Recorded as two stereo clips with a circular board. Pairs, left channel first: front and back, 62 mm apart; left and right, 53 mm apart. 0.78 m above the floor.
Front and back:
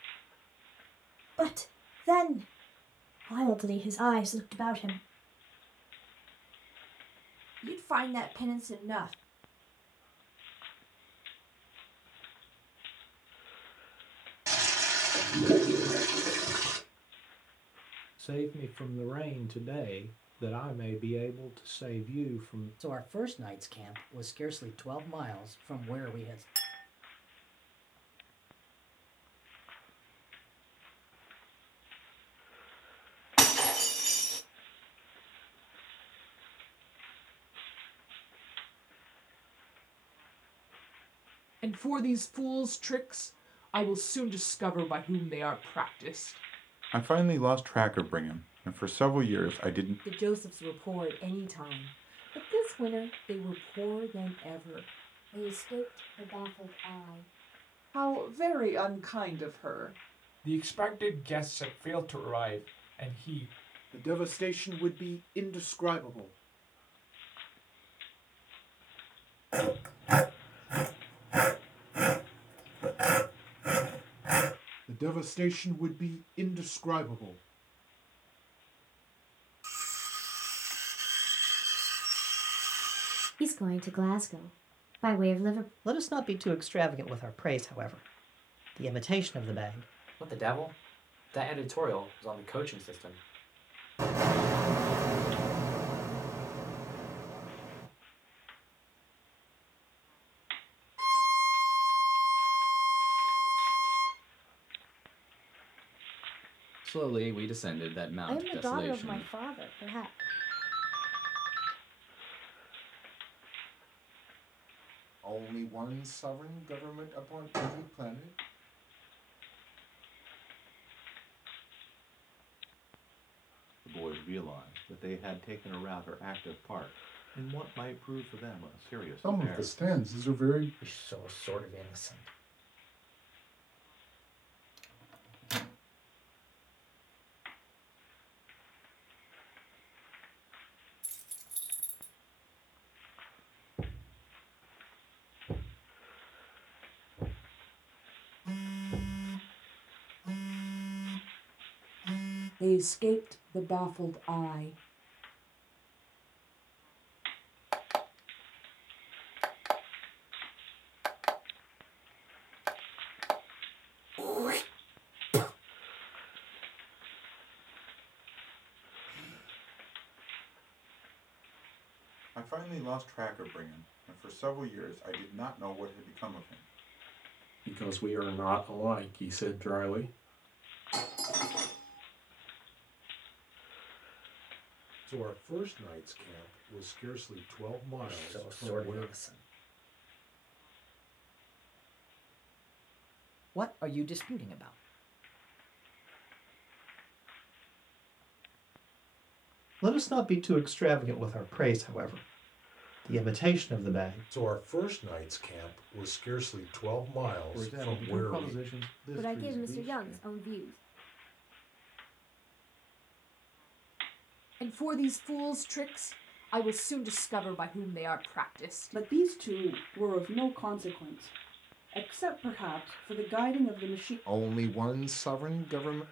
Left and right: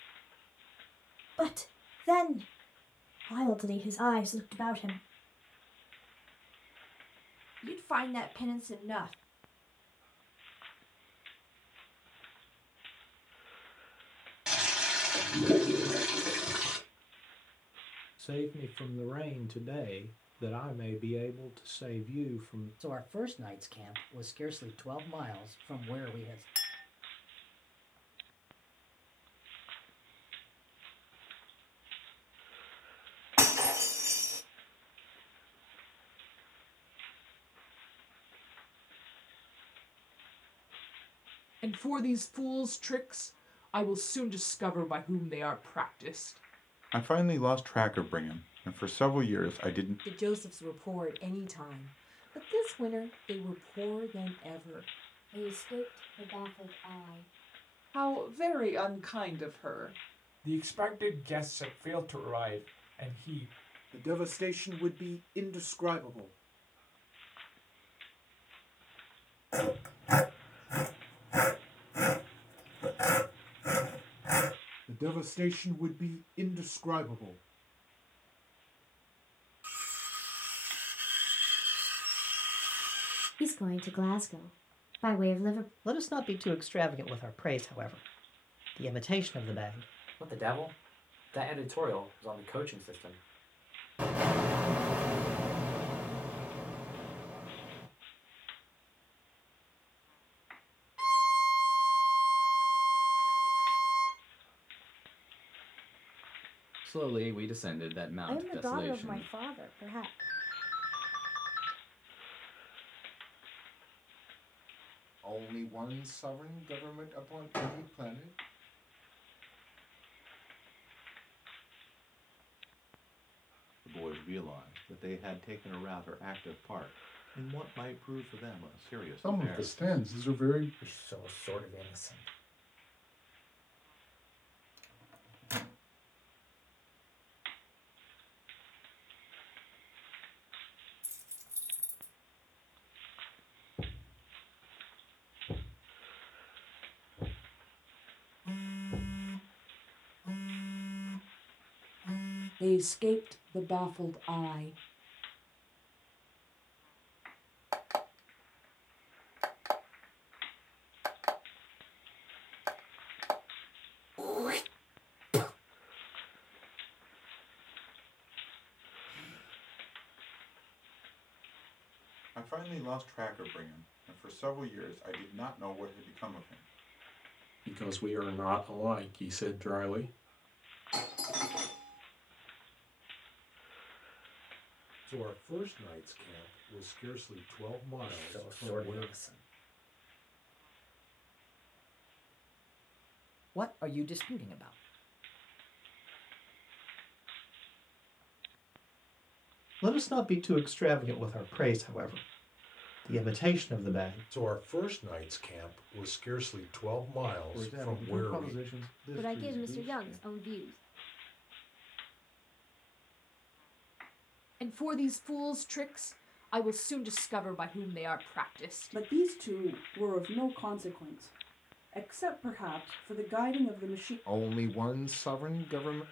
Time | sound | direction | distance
1.4 | a woman speaking | 175° right | 1.8 m
7.6 | a woman speaking | 160° left | 1.2 m
14.5 | a toilet flushing | 165° right | 1.7 m
18.2 | a man speaking | 40° left | 0.6 m
22.8 | a man speaking | 115° right | 0.8 m
26.6 | a clink | 150° right | 0.9 m
33.4 | breaking glass | 80° right | 1.2 m
41.6 | a woman speaking | 50° left | 0.6 m
46.9 | a man speaking | 135° left | 0.5 m
50.0 | a woman speaking | 160° right | 0.7 m
55.3 | a woman speaking | 25° left | 1.8 m
57.9 | a woman speaking | 165° right | 1.0 m
60.4 | a man speaking | 60° right | 1.4 m
63.9 | a man speaking | 60° right | 0.9 m
69.5 | sawing | 110° left | 1.5 m
74.9 | a man speaking | 80° right | 0.8 m
79.6 | cutlery clinking | 140° right | 0.5 m
83.4 | a woman speaking | 130° left | 0.7 m
85.8 | a man speaking | 120° left | 0.5 m
90.2 | a man speaking | 80° right | 1.3 m
94.0 | an explosion | 150° right | 1.2 m
101.0 | a violin | 160° right | 1.2 m
106.8 | a man speaking | 70° right | 0.5 m
108.3 | a woman speaking | 100° right | 0.6 m
110.2 | a ringtone | 115° left | 1.7 m
115.2 | a man speaking | 160° right | 1.4 m
117.5 | a gunshot | 145° left | 0.8 m
123.8 | a man speaking | 30° right | 0.9 m
129.2 | a man speaking | 160° left | 1.5 m
130.8 | a man speaking | 70° left | 1.2 m
134.8 | a microwave | 100° right | 0.5 m
141.0 | keys jangling | 85° right | 1.0 m
143.8 | a thud | 120° left | 1.5 m
148.4 | a phone buzzing | 90° left | 0.7 m
152.6 | a woman speaking | 10° right | 1.1 m
157.7 | an alarm clock | 95° right | 0.7 m
164.2 | throat clearing | 155° right | 0.8 m
169.1 | whispering | 170° right | 1.7 m
172.3 | a man speaking | 165° right | 1.4 m
177.7 | a man speaking | 10° right | 1.0 m
180.9 | a doorbell | 20° right | 1.5 m
185.1 | a man speaking | 125° left | 1.9 m
188.1 | a man speaking | 115° left | 1.6 m
193.6 | a man speaking | 55° left | 0.6 m
199.8 | a man speaking | 125° left | 1.1 m
204.3 | a man speaking | 15° left | 1.4 m
207.5 | a man speaking | 65° left | 0.8 m
209.2 | a woman speaking | 30° left | 0.7 m
214.6 | a woman speaking | 20° left | 0.7 m
218.9 | a woman speaking | 120° right | 0.9 m
224.3 | a man speaking | 65° left | 0.5 m